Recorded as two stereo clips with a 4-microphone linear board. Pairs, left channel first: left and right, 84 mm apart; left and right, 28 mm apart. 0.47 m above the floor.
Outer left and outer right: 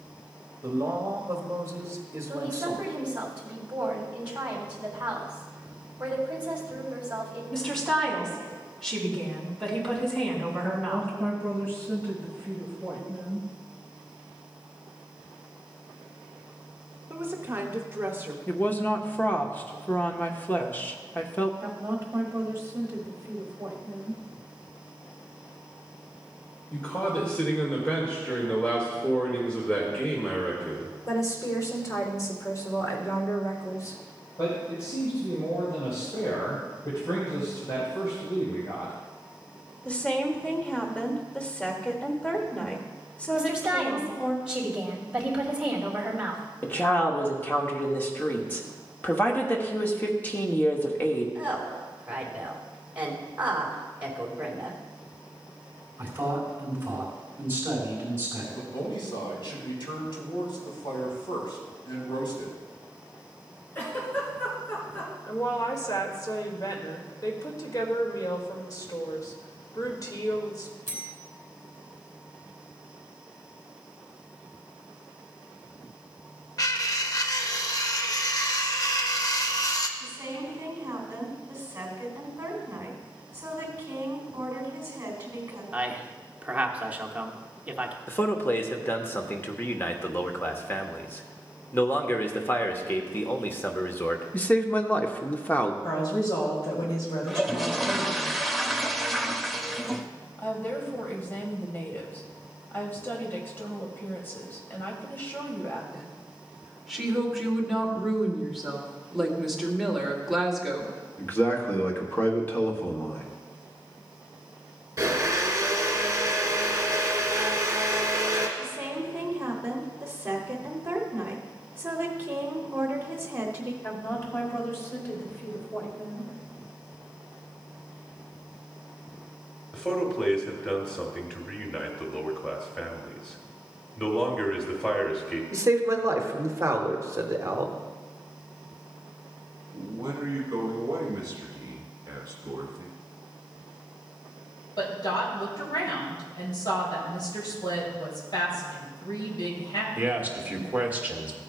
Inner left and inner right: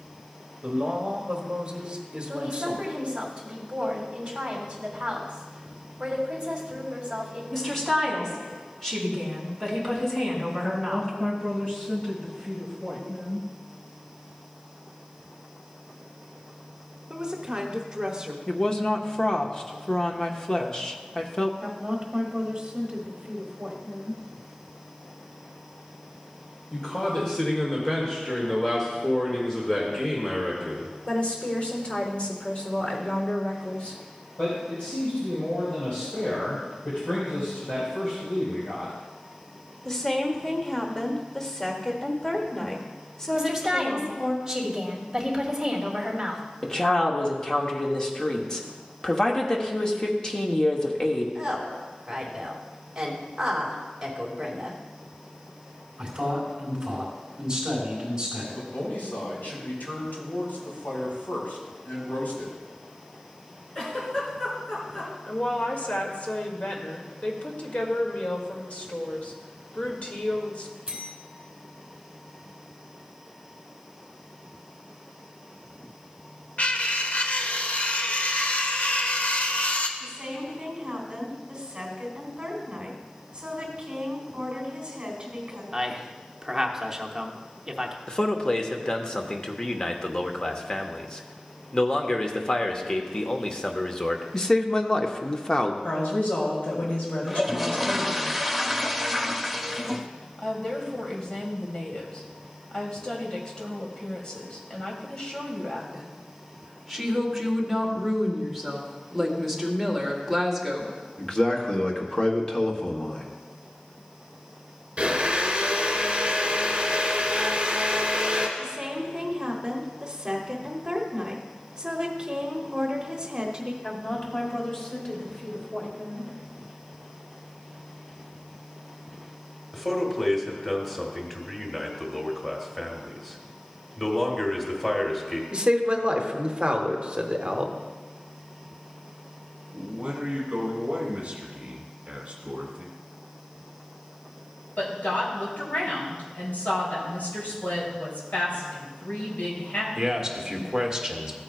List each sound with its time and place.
0.6 s a man speaking: 35° right (ahead or behind), 1.3 m
2.3 s a woman speaking: 20° right (ahead or behind), 3 m
7.5 s a woman speaking: 10° left (ahead or behind), 3.5 m
10.6 s a woman speaking: 25° left (ahead or behind), 5 m
17.1 s a woman speaking: 30° right (ahead or behind), 1.1 m
18.5 s a woman speaking: 20° left (ahead or behind), 0.8 m
21.6 s a woman speaking: 25° right (ahead or behind), 1.1 m
26.7 s a man speaking: 15° left (ahead or behind), 1.4 m
31.1 s a woman speaking: 40° left (ahead or behind), 1.8 m
34.4 s a man speaking: 45° left (ahead or behind), 3 m
39.9 s a woman speaking: 15° left (ahead or behind), 1.6 m
43.3 s a woman speaking: 10° right (ahead or behind), 2.5 m
46.6 s a woman speaking: 25° left (ahead or behind), 1.2 m
51.4 s a woman speaking: 20° right (ahead or behind), 2.5 m
56.0 s a man speaking: 25° right (ahead or behind), 3.5 m
58.5 s a man speaking: 75° left (ahead or behind), 3 m
63.8 s a giggle: 25° left (ahead or behind), 3.5 m
65.3 s a woman speaking: 50° left (ahead or behind), 1.6 m
70.9 s a bell: 30° right (ahead or behind), 3 m
76.6 s cutlery clinking: 50° left (ahead or behind), 0.7 m
80.0 s a woman speaking: 30° right (ahead or behind), 4 m
85.7 s a man speaking: 20° right (ahead or behind), 0.9 m
88.1 s a man speaking: 25° left (ahead or behind), 0.9 m
94.3 s a man speaking: 20° left (ahead or behind), 0.7 m
95.8 s a woman speaking: 65° left (ahead or behind), 2 m
97.3 s a toilet flushing: centre (ahead or behind), 0.6 m
100.4 s a woman speaking: 25° left (ahead or behind), 2 m
105.9 s a woman speaking: centre (ahead or behind), 1.6 m
111.2 s a man speaking: 25° left (ahead or behind), 1.2 m
115.0 s a blender: 40° right (ahead or behind), 2.0 m
118.6 s a woman speaking: 25° right (ahead or behind), 1.1 m
123.8 s a woman speaking: 30° left (ahead or behind), 3 m
129.7 s a man speaking: 10° left (ahead or behind), 1.8 m
135.5 s a man speaking: 40° right (ahead or behind), 1.0 m
139.7 s a man speaking: 45° right (ahead or behind), 1.8 m
144.8 s a woman speaking: 60° left (ahead or behind), 4 m
149.9 s a man speaking: 20° right (ahead or behind), 1.2 m